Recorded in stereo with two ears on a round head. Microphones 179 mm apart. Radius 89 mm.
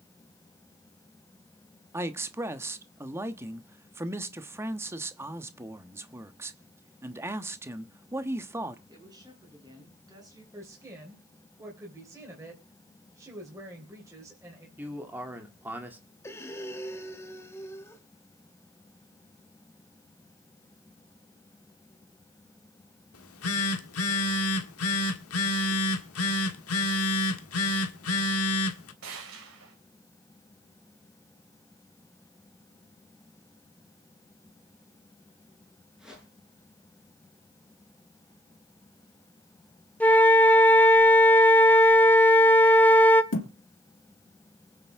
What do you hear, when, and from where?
1.9 s a man speaking: 15° right (ahead or behind), 1.0 m
8.9 s a woman speaking: 20° right (ahead or behind), 9.5 m
10.5 s a woman speaking: 15° right (ahead or behind), 3.5 m
14.8 s a man speaking: 10° right (ahead or behind), 2.5 m
16.2 s breathing: 15° left (ahead or behind), 1.4 m
23.1 s a phone buzzing: 80° left, 1.6 m
29.0 s a gunshot: 70° right (ahead or behind), 5 m
36.0 s a whoosh: 5° right (ahead or behind), 7.5 m
40.0 s a flute: 10° left (ahead or behind), 1.0 m
43.3 s a thud: 70° left (ahead or behind), 3 m